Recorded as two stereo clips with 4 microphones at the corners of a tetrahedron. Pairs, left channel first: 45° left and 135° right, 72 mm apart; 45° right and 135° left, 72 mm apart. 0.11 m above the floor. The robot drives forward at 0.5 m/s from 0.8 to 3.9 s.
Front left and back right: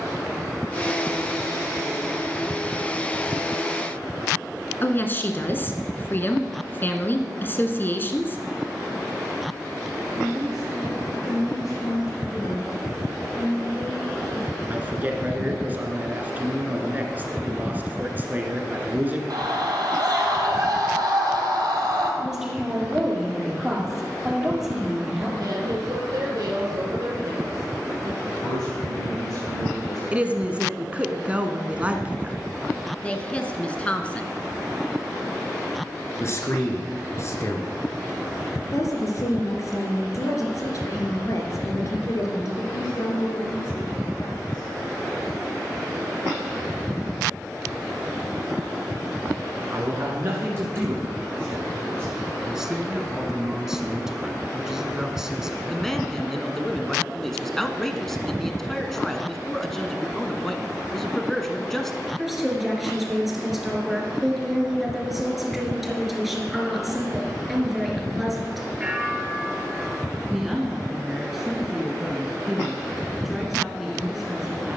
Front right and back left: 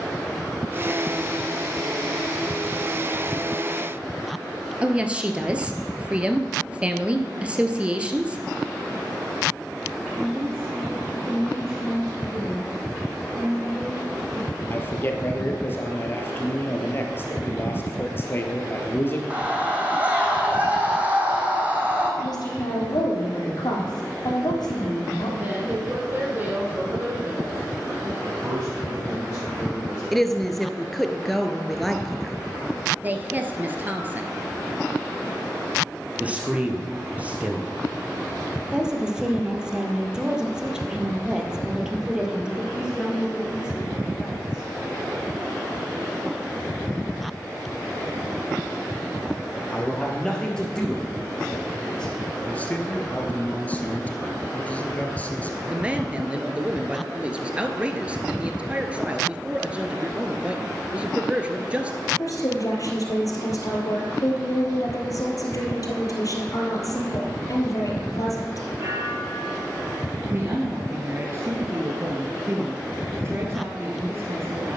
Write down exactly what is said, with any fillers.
Oh, yes, she does. Freedom, family, associations. I forget whether it was on that afternoon or the next that we lost Fort Slater. That music. Mister Fowler Road near the cross, but I don't see him now. It isn't as if we couldn't go when we like to. They hissed Miss Thompson. The scream was still. Those are the city next day made George in search for him in the woods where they concluded him to be. I will have nothing to do with it. The city of Albany wants some time, which is about since the manhandling of the women by the police was outrageous, and the entire trial before a judge of your own appointment was a perversion of justice. The first two objections raised against our work include learning that the results of dream interpretation are not simple and very unpleasant. The unwelcome here sympathy with Roman Cutie, George felt the indispensable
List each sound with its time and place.
4.8 s a woman speaking: 75° left, 1.3 m
10.2 s a woman speaking: 80° left, 5.5 m
14.7 s a man speaking: 85° right, 1.7 m
19.3 s a scream: 155° right, 3.5 m
22.2 s a woman speaking: 55° right, 4 m
25.4 s a woman speaking: 165° right, 3 m
28.2 s a man speaking: 70° left, 6.5 m
30.1 s a woman speaking: 125° right, 1.1 m
33.0 s a woman speaking: 100° left, 1.2 m
36.2 s a man speaking: 70° left, 2 m
38.7 s a woman speaking: 55° left, 2.5 m
42.7 s a woman speaking: 55° left, 5.5 m
49.7 s a man speaking: 120° right, 2 m
52.5 s a man speaking: 65° right, 1.4 m
55.7 s a man speaking: 115° left, 1.1 m
62.2 s a woman speaking: 50° right, 2.5 m
68.8 s a bell: 150° left, 1.8 m
70.3 s a woman speaking: 140° left, 1.4 m